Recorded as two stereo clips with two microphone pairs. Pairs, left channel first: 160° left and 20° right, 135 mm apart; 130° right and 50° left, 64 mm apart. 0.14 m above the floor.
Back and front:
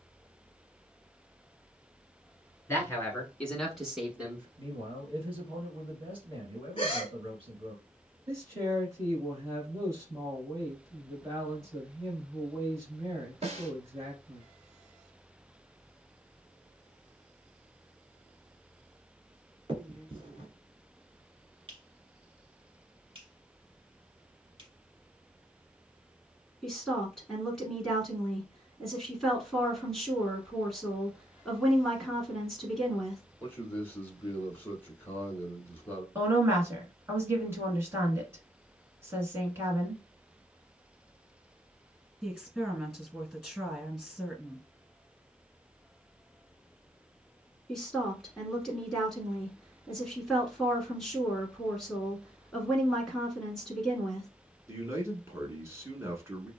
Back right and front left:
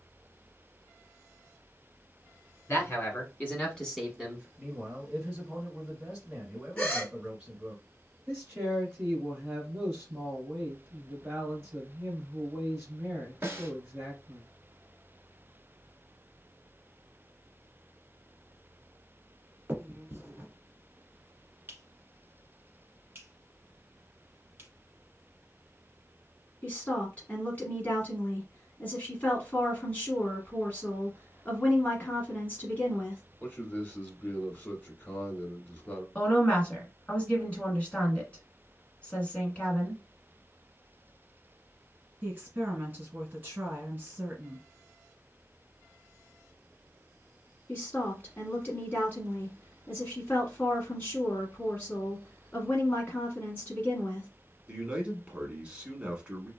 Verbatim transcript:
That, however, is enough to save them. Meanwhile, if his opponent were the best man who ever brought the ropes and broke, his charity will have no small weight in the balance of him who weighs merit so exactly. She stopped and looked at me doubtingly, as if she felt far from sure, poor soul, of winning my confidence to begin with. Much of this has been of such a kind that it does not... Oh, no matter. I was given to understand it, says Saint Kavin. The experiment is worth a try, I'm certain. She stopped and looked at me doubtingly, as if she felt far from sure, poor soul, of winning my confidence to begin with. The united parties soon after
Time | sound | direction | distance
2.7 | a man speaking | 140° right | 1.4 m
4.6 | a man speaking | 20° right | 2 m
6.8 | a gasp | straight behind | 0.9 m
8.3 | a man speaking | 10° left | 1.7 m
13.4 | a snare drum | straight ahead | 1.0 m
19.7 | a finger snap | 5° left | 1.4 m
26.6 | a woman speaking | 120° right | 1.3 m
33.4 | a man speaking | 140° right | 1.3 m
36.1 | a woman speaking | 75° right | 1.6 m
42.2 | a woman speaking | 55° left | 1.8 m
47.7 | a woman speaking | 115° right | 1.1 m
54.7 | a man speaking | 5° left | 1.1 m